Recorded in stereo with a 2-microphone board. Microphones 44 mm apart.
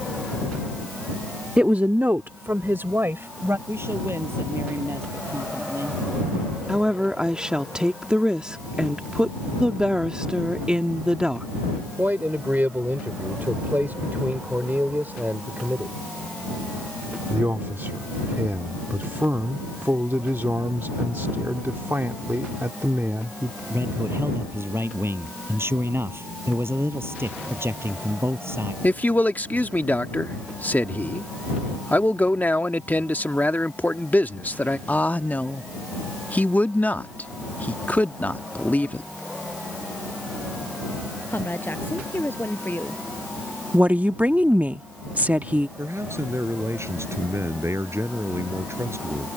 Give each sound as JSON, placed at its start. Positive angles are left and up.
{"t": 1.6, "sound": "a woman speaking", "side_deg": -20}
{"t": 3.7, "sound": "a woman speaking", "side_deg": -65}
{"t": 6.7, "sound": "a woman speaking", "side_deg": -20}
{"t": 12.0, "sound": "a man speaking", "side_deg": -45}
{"t": 17.3, "sound": "a man speaking", "side_deg": -60}
{"t": 23.7, "sound": "a man speaking", "side_deg": -65}
{"t": 28.8, "sound": "a man speaking", "side_deg": 40}
{"t": 34.9, "sound": "a woman speaking", "side_deg": 35}
{"t": 41.3, "sound": "a woman speaking", "side_deg": 50}
{"t": 43.7, "sound": "a woman speaking", "side_deg": -35}
{"t": 45.8, "sound": "a man speaking", "side_deg": -85}